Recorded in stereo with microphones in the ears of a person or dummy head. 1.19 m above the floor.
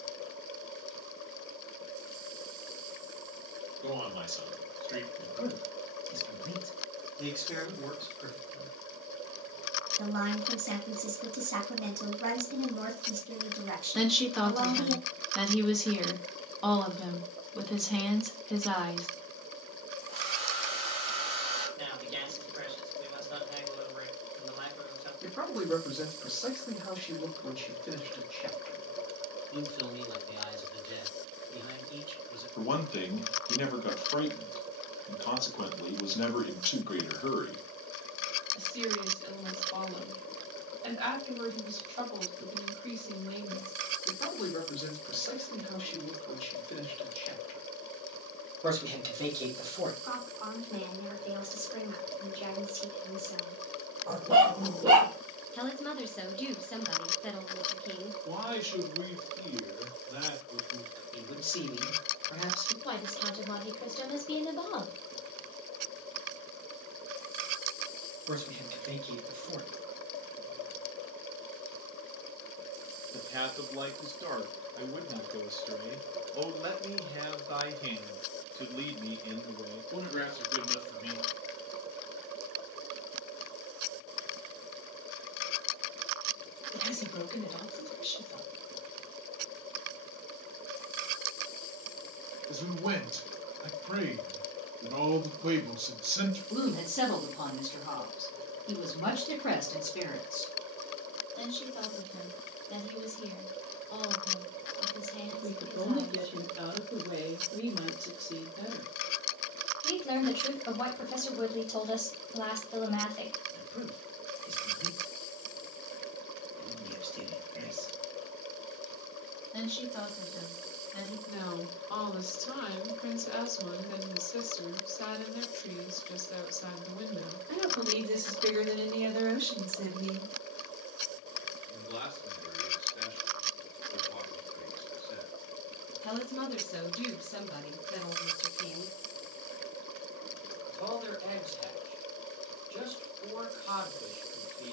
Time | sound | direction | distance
3.8 | a man speaking | 20° right (ahead or behind) | 1.4 m
5.2 | a man speaking | 60° left (ahead or behind) | 0.9 m
7.2 | a man speaking | centre (ahead or behind) | 1.1 m
10.0 | a woman speaking | 75° right (ahead or behind) | 1.2 m
13.9 | a woman speaking | 5° left (ahead or behind) | 0.6 m
20.1 | a hair dryer | 35° right (ahead or behind) | 0.6 m
21.8 | a man speaking | 25° right (ahead or behind) | 1.4 m
25.2 | a man speaking | 5° left (ahead or behind) | 0.8 m
29.5 | a man speaking | 15° right (ahead or behind) | 1.8 m
32.6 | a man speaking | 50° left (ahead or behind) | 0.6 m
38.5 | a woman speaking | 25° right (ahead or behind) | 1.7 m
44.0 | a man speaking | 40° left (ahead or behind) | 1.0 m
48.6 | a man speaking | 15° right (ahead or behind) | 1.1 m
50.0 | a woman speaking | 25° right (ahead or behind) | 1.7 m
54.1 | a dog barking | 15° right (ahead or behind) | 1.4 m
55.5 | a woman speaking | 10° left (ahead or behind) | 0.5 m
58.2 | a man speaking | 20° right (ahead or behind) | 1.8 m
61.1 | a man speaking | 35° left (ahead or behind) | 0.9 m
62.8 | a woman speaking | 20° left (ahead or behind) | 0.7 m
68.3 | a man speaking | 40° right (ahead or behind) | 1.1 m
73.1 | a man speaking | 15° right (ahead or behind) | 0.7 m
79.9 | a man speaking | 30° left (ahead or behind) | 0.7 m
86.7 | a woman speaking | 35° left (ahead or behind) | 1.0 m
92.5 | a man speaking | 30° right (ahead or behind) | 1.2 m
96.5 | a woman speaking | 40° left (ahead or behind) | 0.9 m
101.4 | a woman speaking | 25° left (ahead or behind) | 0.7 m
105.3 | a woman speaking | 20° right (ahead or behind) | 1.8 m
109.8 | a woman speaking | 10° left (ahead or behind) | 0.8 m
113.5 | a man speaking | 30° right (ahead or behind) | 1.5 m
119.5 | a woman speaking | 15° left (ahead or behind) | 1.0 m
121.3 | a woman speaking | 70° left (ahead or behind) | 0.6 m
127.5 | a woman speaking | 50° right (ahead or behind) | 1.2 m
131.7 | a man speaking | 40° left (ahead or behind) | 1.0 m
136.0 | a woman speaking | 65° left (ahead or behind) | 0.8 m
140.7 | a man speaking | 25° right (ahead or behind) | 1.6 m